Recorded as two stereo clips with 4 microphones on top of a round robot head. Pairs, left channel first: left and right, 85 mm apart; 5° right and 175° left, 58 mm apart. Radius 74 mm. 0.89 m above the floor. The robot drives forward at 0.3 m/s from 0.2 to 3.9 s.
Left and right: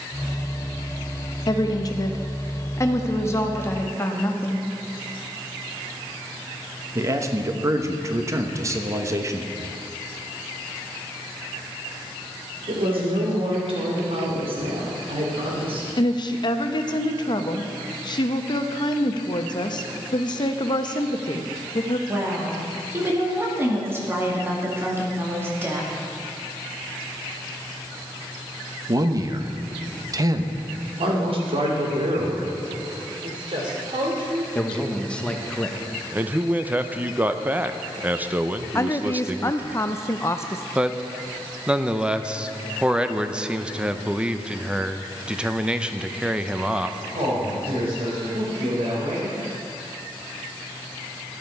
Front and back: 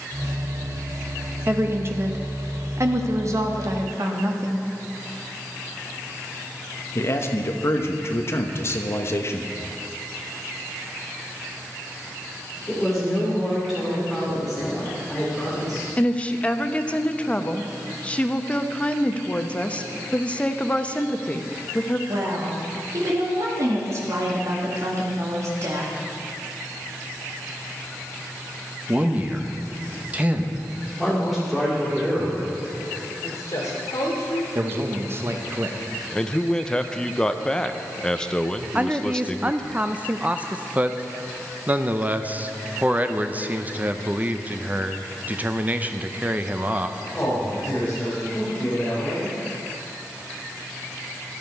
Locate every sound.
1.5 s a woman speaking: 125° left, 0.9 m; by 4.6 s 150° left, 1.4 m
7.0 s a man speaking: 40° right, 1.1 m
12.7 s a woman speaking: 95° right, 2.5 m
16.0 s a woman speaking: 60° left, 0.9 m
22.1 s a woman speaking: 150° right, 2 m
28.9 s a man speaking: 125° right, 1.1 m
31.0 s a man speaking: 100° right, 2.5 m
33.2 s a woman speaking: 50° right, 2.5 m
34.5 s a man speaking: 165° left, 1.3 m
36.1 s a man speaking: 60° right, 0.6 m
38.8 s a woman speaking: 125° left, 0.5 m
40.8 s a man speaking: 160° right, 0.7 m
47.1 s a man speaking: 75° right, 4 m